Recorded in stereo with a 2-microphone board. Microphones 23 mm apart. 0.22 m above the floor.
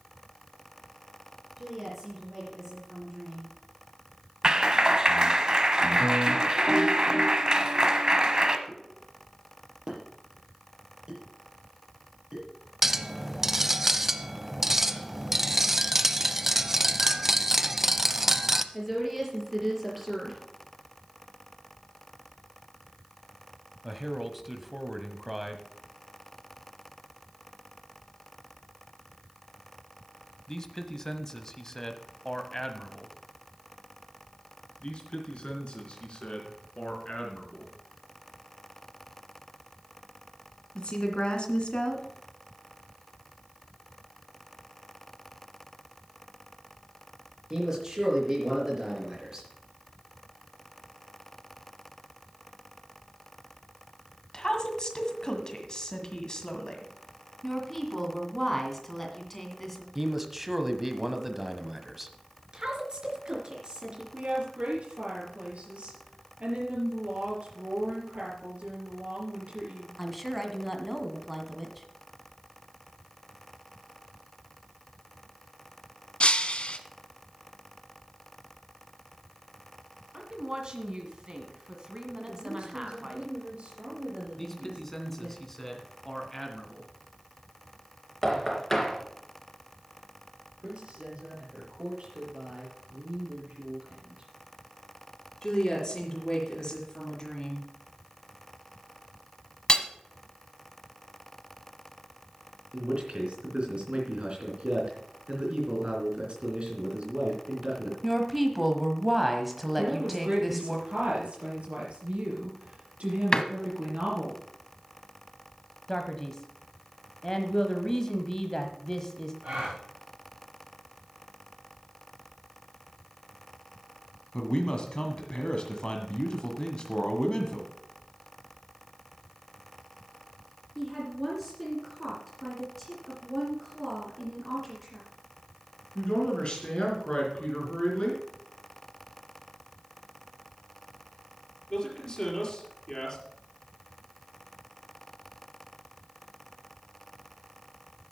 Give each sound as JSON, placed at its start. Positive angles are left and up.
{"t": 1.6, "sound": "a woman speaking", "side_deg": -20, "distance_m": 4.0}
{"t": 4.4, "sound": "a clap", "side_deg": -40, "distance_m": 0.9}
{"t": 8.7, "sound": "a pop", "side_deg": -40, "distance_m": 4.5}
{"t": 12.8, "sound": "a clink", "side_deg": -20, "distance_m": 0.5}
{"t": 18.7, "sound": "a woman speaking", "side_deg": -5, "distance_m": 3.5}
{"t": 23.8, "sound": "a man speaking", "side_deg": -10, "distance_m": 1.1}
{"t": 30.5, "sound": "a man speaking", "side_deg": 25, "distance_m": 1.0}
{"t": 34.8, "sound": "a man speaking", "side_deg": 55, "distance_m": 3.5}
{"t": 40.8, "sound": "a woman speaking", "side_deg": 55, "distance_m": 2.0}
{"t": 47.5, "sound": "a man speaking", "side_deg": -30, "distance_m": 5.0}
{"t": 54.3, "sound": "a woman speaking", "side_deg": 35, "distance_m": 1.8}
{"t": 57.4, "sound": "a woman speaking", "side_deg": 10, "distance_m": 2.5}
{"t": 60.0, "sound": "a man speaking", "side_deg": -15, "distance_m": 1.2}
{"t": 62.5, "sound": "a woman speaking", "side_deg": -40, "distance_m": 3.5}
{"t": 64.1, "sound": "a woman speaking", "side_deg": -75, "distance_m": 5.0}
{"t": 70.0, "sound": "a woman speaking", "side_deg": -5, "distance_m": 1.5}
{"t": 76.2, "sound": "breaking glass", "side_deg": 60, "distance_m": 0.6}
{"t": 80.1, "sound": "a woman speaking", "side_deg": -40, "distance_m": 1.9}
{"t": 82.3, "sound": "a woman speaking", "side_deg": -65, "distance_m": 4.0}
{"t": 84.4, "sound": "a man speaking", "side_deg": 10, "distance_m": 2.0}
{"t": 88.2, "sound": "knocking", "side_deg": 15, "distance_m": 3.0}
{"t": 90.6, "sound": "a man speaking", "side_deg": -60, "distance_m": 5.0}
{"t": 95.4, "sound": "a woman speaking", "side_deg": 30, "distance_m": 4.0}
{"t": 99.7, "sound": "hammering", "side_deg": 45, "distance_m": 0.9}
{"t": 102.7, "sound": "a man speaking", "side_deg": -60, "distance_m": 3.0}
{"t": 108.0, "sound": "a woman speaking", "side_deg": -5, "distance_m": 1.2}
{"t": 109.8, "sound": "a woman speaking", "side_deg": -75, "distance_m": 5.5}
{"t": 113.3, "sound": "a door slam", "side_deg": 35, "distance_m": 0.8}
{"t": 115.9, "sound": "a man speaking", "side_deg": 20, "distance_m": 1.0}
{"t": 119.4, "sound": "a gasp", "side_deg": -85, "distance_m": 5.5}
{"t": 124.3, "sound": "a man speaking", "side_deg": 40, "distance_m": 1.4}
{"t": 130.8, "sound": "a woman speaking", "side_deg": 5, "distance_m": 2.5}
{"t": 135.9, "sound": "a man speaking", "side_deg": 55, "distance_m": 3.5}
{"t": 141.7, "sound": "a man speaking", "side_deg": 35, "distance_m": 4.5}